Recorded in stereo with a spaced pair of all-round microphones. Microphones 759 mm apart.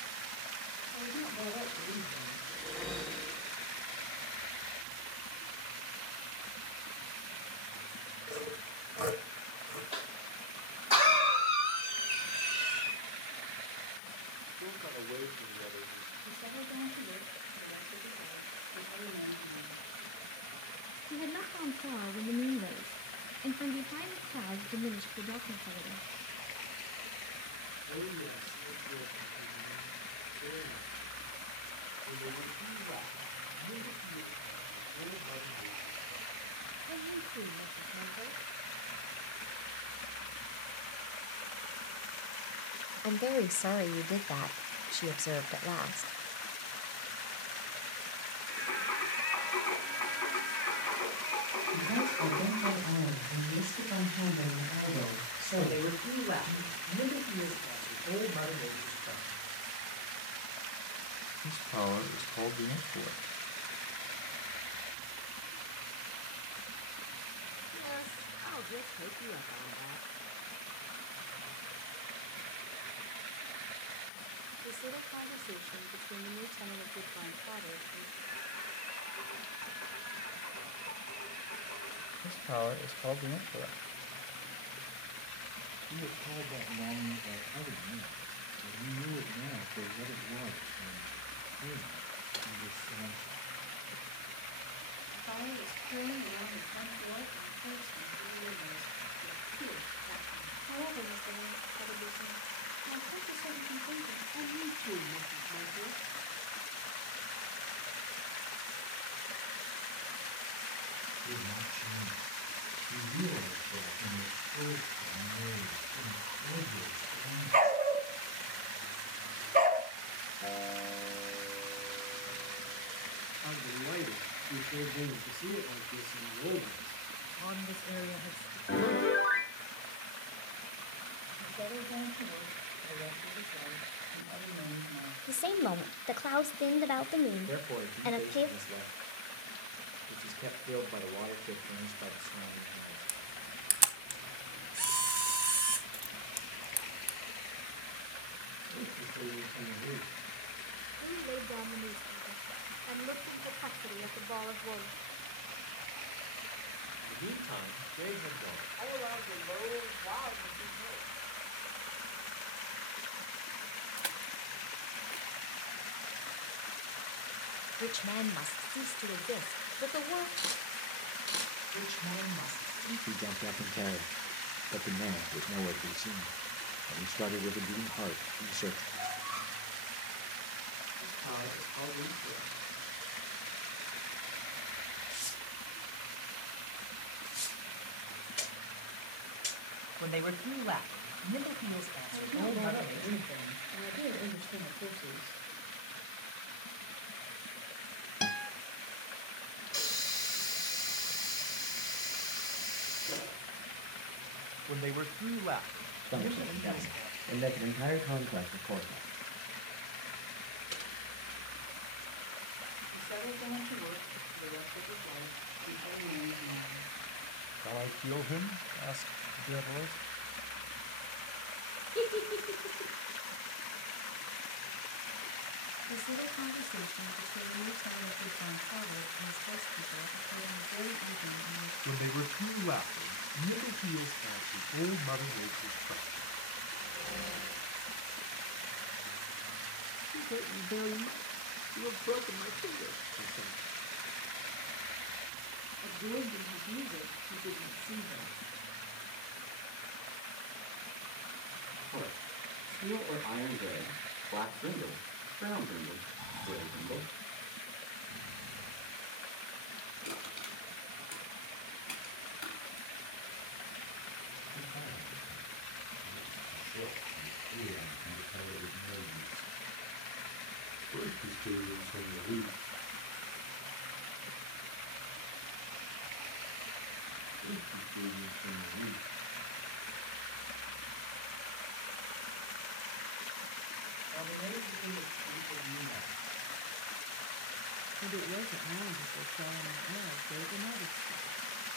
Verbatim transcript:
Well, he's not brought up for anything. Still kind of away from the others. He settled down to work the rest of the day before he landed. He had not gone far when the moon rose, and from behind the clouds diminished the darkness a little. Oh yes, that's good. Very nice. So there were two rocks, beautiful, very ugly. And you too, Missus Hunter. I'm very sorry you did that, she observed at last. I don't know Island and listed on handling the idol. So they were three Latin, mimic years past old Mother Nature's power. This power is called the intellect. Yes, I'll just take you up on that. This little conversation between the lieutenant of Goodbine Potter is... This power is called the intellect. He had called that longing by other names, but he knew it now for what it was, and him, he was satisfied. Fire was curling around the front door and hurts him to the windows with fierce passion. However, Mister said a listener, my heart is sort of contagious, and me too, Missus Mosley. Did not change. He realized that in his first amazed, incredulous glance. I'm delighted we showed him to see it like this in the old days. On this area has settled down to work the rest of the day, and other names now. The same moment, the clouds thinned about the moon, therefore, and a pale which is kept filled by the water pit furnished by the surrounding hills. We laid down the newspaper and looked in perplexity at the ball of wool. In the meantime, Jane had gone. All around the low, wild-looking hills. Rich man must cease to exist, but the world... Rich man must cease. He jumped up in terror, but the man was nowhere to be seen, and he started with a beating heart in search. This power is called intellect. When they were through laughing, Nimbleheels answered no Mother Nature thing, and I did understand the forces. When they were through laughing, and make an entire conquest of Coruscant. He settled down to work for the rest of his life before he knew his mind. Shall I kill him? Asked the Devilish. This little conversation between the lieutenant of Goodbine Potter and his housekeeper occurred on the very evening in which... When they were through laughing, Nimbleheels answered old Mother Nature's question. You hurt me very much. You have broken my finger, she said. Absorbed in his music, he did not see her. What? Steel or iron gray, black brindle, brown brindle, gray brindle. From the roof. This is from the roof. Now the name became a street of Nina. And it wasn't long before Solomon Isles gave another street.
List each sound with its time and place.
0.9 s a woman speaking: 5° left (ahead or behind), 4 m; by 2.4 s centre (ahead or behind), 5.5 m
2.5 s a whoosh: centre (ahead or behind), 0.6 m
8.3 s sawing: 50° right (ahead or behind), 1.6 m
9.9 s a cough: 10° right (ahead or behind), 2.5 m
14.6 s a man speaking: 35° right (ahead or behind), 1.7 m
16.2 s a woman speaking: 55° right (ahead or behind), 2 m
21.1 s a woman speaking: centre (ahead or behind), 1.3 m
27.9 s a man speaking: 30° left (ahead or behind), 5.5 m
32.0 s a man speaking: 20° right (ahead or behind), 6 m
36.9 s a woman speaking: 50° right (ahead or behind), 0.7 m
43.0 s a woman speaking: 55° left (ahead or behind), 0.5 m
48.5 s singing: 25° left (ahead or behind), 4 m
51.7 s a woman speaking: 65° right (ahead or behind), 5 m
55.6 s a man speaking: 20° left (ahead or behind), 5.5 m
61.4 s a man speaking: 50° left (ahead or behind), 0.9 m
67.7 s a woman speaking: 25° left (ahead or behind), 0.6 m
74.6 s a woman speaking: 80° right, 1.0 m
78.2 s singing: 20° right (ahead or behind), 1.4 m
82.2 s a man speaking: 55° left (ahead or behind), 0.6 m
85.9 s a man speaking: 10° right (ahead or behind), 1.4 m
92.3 s typing on a keyboard: 35° right (ahead or behind), 2.0 m
95.1 s a woman speaking: 15° left (ahead or behind), 3 m
100.7 s a woman speaking: 40° right (ahead or behind), 2.5 m
104.3 s a woman speaking: 25° left (ahead or behind), 2.5 m
111.2 s a man speaking: 10° right (ahead or behind), 6 m
117.5 s a dog barking: 15° right (ahead or behind), 0.5 m
120.4 s a guitar: 15° right (ahead or behind), 5.5 m
123.4 s a man speaking: 25° left (ahead or behind), 2 m
127.3 s a man speaking: 20° left (ahead or behind), 0.7 m
128.7 s a piano: 20° left (ahead or behind), 0.6 m
131.4 s a woman speaking: 60° right (ahead or behind), 6 m
135.3 s a woman speaking: 45° left (ahead or behind), 0.6 m
137.5 s a man speaking: 75° right (ahead or behind), 1.3 m
143.1 s a camera shutter: 35° right (ahead or behind), 0.8 m
148.7 s a man speaking: 75° right (ahead or behind), 5.5 m
151.0 s a woman speaking: 75° right (ahead or behind), 1.1 m
157.0 s a man speaking: 80° right, 1.7 m
158.8 s a woman speaking: 10° right (ahead or behind), 7 m
164.0 s crushing: 40° right (ahead or behind), 0.6 m
167.8 s a woman speaking: 65° left (ahead or behind), 0.7 m
170.4 s a camera shutter: 15° right (ahead or behind), 3.5 m
171.7 s a woman speaking: 65° right (ahead or behind), 4 m
173.1 s a man speaking: 5° left (ahead or behind), 0.7 m
178.9 s a squeak: 55° right (ahead or behind), 1.5 m
181.0 s a man speaking: 25° right (ahead or behind), 3.5 m
185.1 s tearing paper: 70° right (ahead or behind), 6 m
190.0 s a man speaking: 40° right (ahead or behind), 1.3 m
192.1 s a woman speaking: 70° right (ahead or behind), 2.5 m
198.2 s a guitar: 35° left (ahead or behind), 1.3 m
199.7 s a hiss: 5° left (ahead or behind), 2.5 m
204.7 s a man speaking: 45° right (ahead or behind), 0.7 m
206.1 s a man speaking: 35° right (ahead or behind), 0.9 m
210.7 s typing on a keyboard: 45° right (ahead or behind), 3 m
212.9 s a woman speaking: 35° right (ahead or behind), 4 m
217.6 s a man speaking: 45° left (ahead or behind), 0.6 m
221.9 s a giggle: 70° right (ahead or behind), 2 m
225.9 s a woman speaking: 50° left (ahead or behind), 1.3 m
231.8 s a man speaking: 25° left (ahead or behind), 0.6 m
236.8 s a whoosh: 45° left (ahead or behind), 1.2 m
240.1 s a man speaking: 20° left (ahead or behind), 0.6 m
245.8 s a woman speaking: 15° right (ahead or behind), 2 m
251.9 s a man speaking: 15° right (ahead or behind), 7.5 m
256.1 s snoring: 25° right (ahead or behind), 7.5 m
260.0 s crushing: 35° left (ahead or behind), 4 m
264.5 s a man speaking: 15° left (ahead or behind), 4.5 m
270.9 s a man speaking: 30° left (ahead or behind), 3.5 m
277.4 s a man speaking: 40° right (ahead or behind), 1.5 m
284.1 s a man speaking: 55° right (ahead or behind), 6 m
288.0 s a woman speaking: 15° right (ahead or behind), 0.9 m